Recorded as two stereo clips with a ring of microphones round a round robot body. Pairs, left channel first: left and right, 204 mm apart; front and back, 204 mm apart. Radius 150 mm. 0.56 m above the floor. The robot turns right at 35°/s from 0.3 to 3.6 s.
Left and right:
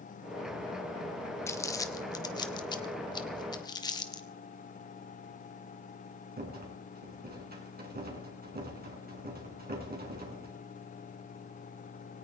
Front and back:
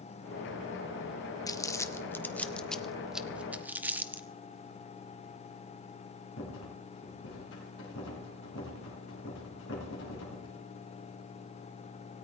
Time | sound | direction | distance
1.5 | crumpling | 40° left | 1.1 m
6.4 | a rattle | 50° right | 3.5 m